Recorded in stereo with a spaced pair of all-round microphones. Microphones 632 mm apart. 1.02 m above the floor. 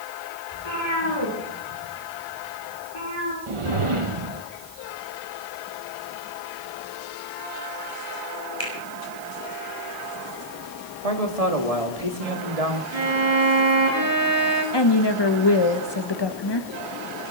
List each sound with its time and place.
0.5 s a cat meowing: 40° left (ahead or behind), 9 m
3.5 s a whoosh: 50° right (ahead or behind), 1.1 m
8.6 s a finger snap: 25° left (ahead or behind), 6 m
11.0 s a man speaking: 65° right (ahead or behind), 2.5 m
12.9 s a violin: 60° right (ahead or behind), 7 m
14.7 s a woman speaking: 40° left (ahead or behind), 1.1 m